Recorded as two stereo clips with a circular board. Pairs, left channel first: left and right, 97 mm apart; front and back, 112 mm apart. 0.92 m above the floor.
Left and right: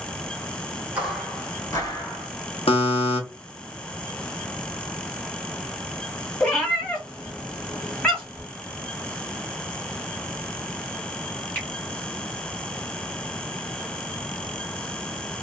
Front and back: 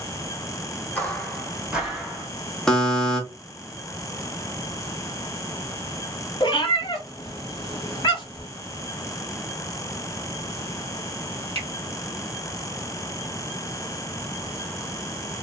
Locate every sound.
0.9 s footsteps: 45° right, 0.9 m; by 2.3 s 110° left, 1.4 m
2.7 s a buzzer: 85° left, 0.9 m
6.4 s a cat meowing: 10° left, 0.9 m
11.6 s a finger snap: 155° left, 1.3 m